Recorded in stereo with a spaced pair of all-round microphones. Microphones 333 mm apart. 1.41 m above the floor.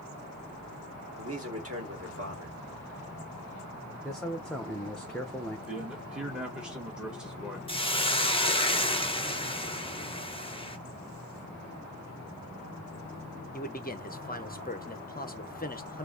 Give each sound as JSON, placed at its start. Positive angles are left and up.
{"t": 1.2, "sound": "a man speaking", "side_deg": -45, "distance_m": 2.0}
{"t": 4.0, "sound": "a man speaking", "side_deg": 0, "distance_m": 0.8}
{"t": 5.7, "sound": "a man speaking", "side_deg": -5, "distance_m": 1.7}
{"t": 7.7, "sound": "a hiss", "side_deg": 15, "distance_m": 0.7}
{"t": 13.5, "sound": "a man speaking", "side_deg": 25, "distance_m": 0.7}